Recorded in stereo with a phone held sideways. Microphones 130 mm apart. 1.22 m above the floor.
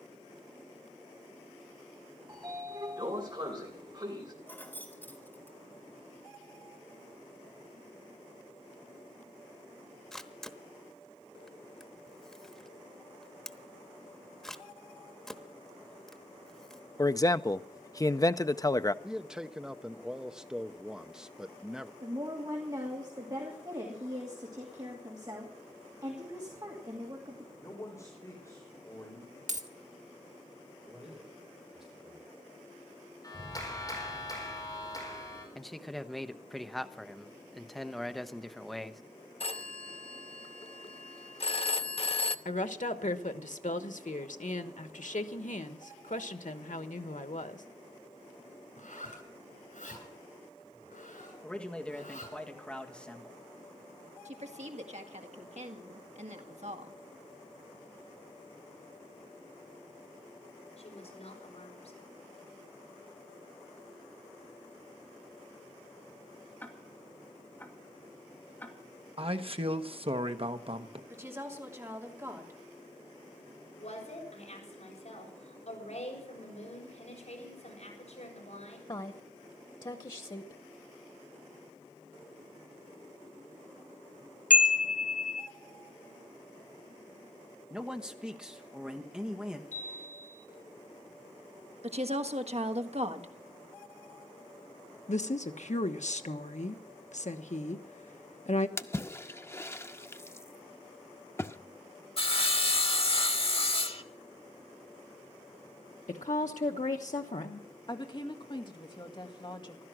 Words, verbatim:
Doors closing, please. For example, he invented the telegraph. He had taken up an oil stove once, but never. The more one knows, the better fitted he is to take care of himself and do his part in the work of the... No one speaks, Warden. What is it? And she could have made it pretty hot for him in ten or a dozen different ways. I rushed out barefoot and dispelled his fears, and, after shaking hands, questioned him how he knew who I was. Originally, there had been quite a crowd assembled. She perceived that Jack had a companion, and that was all. She was not alarmed. I feel sorry about Bump. But she's also a child of God. Was it, I asked myself, a ray from the moon penetrating some aperture of the blind? Five. Turkish soup. No one speaks, or in any way. But she is also a child of God. This is a curious story, said he, and I... It caused her great suffering. I became acquainted with your death logic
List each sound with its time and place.
2.3 s a sliding door: 35° right (ahead or behind), 3 m
4.5 s keys jangling: 15° left (ahead or behind), 2 m
10.1 s a camera shutter: 5° left (ahead or behind), 1.0 m
17.0 s a man speaking: 25° left (ahead or behind), 0.5 m
19.0 s a man speaking: 5° right (ahead or behind), 0.6 m
22.0 s a woman speaking: 30° right (ahead or behind), 3 m
27.6 s a man speaking: 25° left (ahead or behind), 4 m
29.5 s a dropped coin: 70° right (ahead or behind), 1.3 m
30.9 s a man speaking: 5° right (ahead or behind), 5.5 m
33.2 s a clap: 30° left (ahead or behind), 4.5 m
35.5 s a man speaking: centre (ahead or behind), 0.7 m
39.4 s a phone ringing: 50° left (ahead or behind), 0.7 m
42.5 s a woman speaking: 75° left (ahead or behind), 1.2 m
48.8 s a zipper: 75° left (ahead or behind), 9.5 m
51.4 s a man speaking: 10° left (ahead or behind), 1.9 m
54.2 s a woman speaking: 60° right (ahead or behind), 1.8 m
60.8 s a woman speaking: 55° left (ahead or behind), 5 m
66.6 s ticking: 15° left (ahead or behind), 2.5 m
69.2 s a man speaking: 45° right (ahead or behind), 1.1 m
71.1 s a woman speaking: 20° right (ahead or behind), 3 m
73.8 s a woman speaking: 60° left (ahead or behind), 6.5 m
78.9 s a woman speaking: 35° left (ahead or behind), 0.7 m
84.5 s a chime: 85° left, 0.6 m
87.7 s a man speaking: 5° right (ahead or behind), 1.2 m
89.7 s a chime: 65° left (ahead or behind), 3.5 m
91.8 s a woman speaking: 55° right (ahead or behind), 1.3 m
95.1 s a woman speaking: 65° left (ahead or behind), 1.1 m
98.8 s a splash: 20° left (ahead or behind), 0.5 m
102.2 s sawing: 45° left (ahead or behind), 0.9 m
106.1 s a woman speaking: 75° left (ahead or behind), 1.0 m
107.9 s a woman speaking: 35° left (ahead or behind), 1.9 m